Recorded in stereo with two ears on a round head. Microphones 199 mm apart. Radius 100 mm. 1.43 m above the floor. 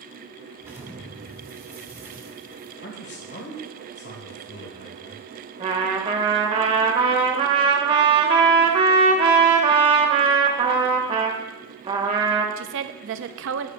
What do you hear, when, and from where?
0.6 s an explosion: 15° right (ahead or behind), 2.5 m
2.8 s a man speaking: 50° left (ahead or behind), 1.3 m
5.6 s a trumpet: 25° right (ahead or behind), 1.1 m
12.6 s a woman speaking: 55° right (ahead or behind), 0.6 m